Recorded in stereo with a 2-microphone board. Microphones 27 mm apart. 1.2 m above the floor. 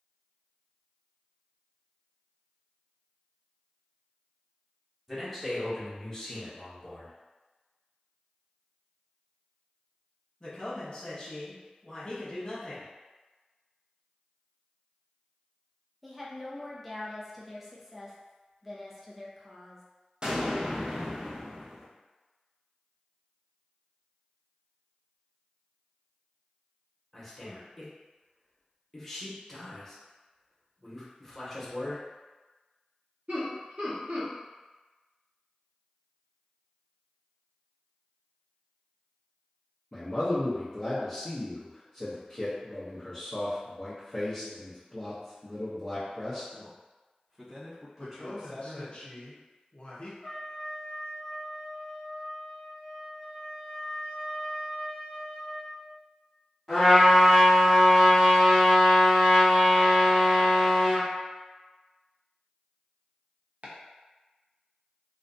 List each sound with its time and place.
5.1 s a man speaking: centre (ahead or behind), 1.1 m; by 7.2 s 50° left (ahead or behind), 0.9 m
10.4 s a man speaking: 30° left (ahead or behind), 1.1 m
16.0 s a woman speaking: 5° right (ahead or behind), 0.6 m
20.2 s an explosion: 25° right (ahead or behind), 0.7 m
27.1 s a man speaking: 15° left (ahead or behind), 0.9 m
33.3 s laughter: 50° right (ahead or behind), 0.8 m
39.9 s a man speaking: 5° left (ahead or behind), 0.8 m
46.5 s a man speaking: 25° right (ahead or behind), 1.3 m
48.0 s a man speaking: 45° left (ahead or behind), 0.7 m
50.2 s a trumpet: 35° left (ahead or behind), 1.1 m
56.7 s a trumpet: 5° left (ahead or behind), 1.3 m
63.6 s chopping: 55° right (ahead or behind), 0.6 m